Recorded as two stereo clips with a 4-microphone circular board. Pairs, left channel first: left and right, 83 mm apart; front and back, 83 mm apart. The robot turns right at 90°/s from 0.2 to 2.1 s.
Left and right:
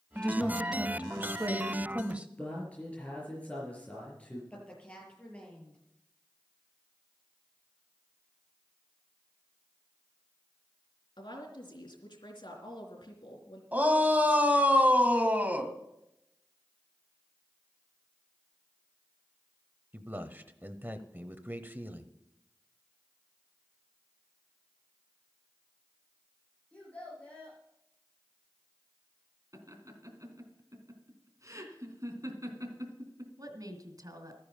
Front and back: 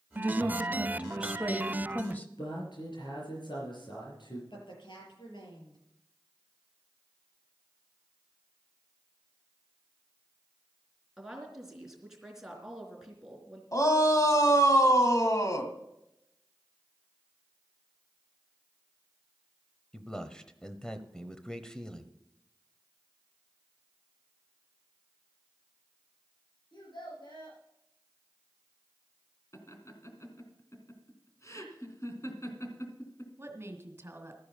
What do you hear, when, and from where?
0.1 s a woman speaking: 155° left, 1.0 m; by 2.3 s 35° right, 1.0 m
2.4 s a man speaking: 15° left, 4.5 m
4.5 s a woman speaking: 15° left, 6.5 m
11.2 s a woman speaking: 95° left, 3.5 m
13.7 s a shout: 25° right, 1.9 m
19.9 s a man speaking: 70° right, 1.0 m
26.7 s a child speaking: 15° left, 8.5 m
29.5 s laughter: 45° right, 2.5 m
33.4 s a woman speaking: 125° right, 2.5 m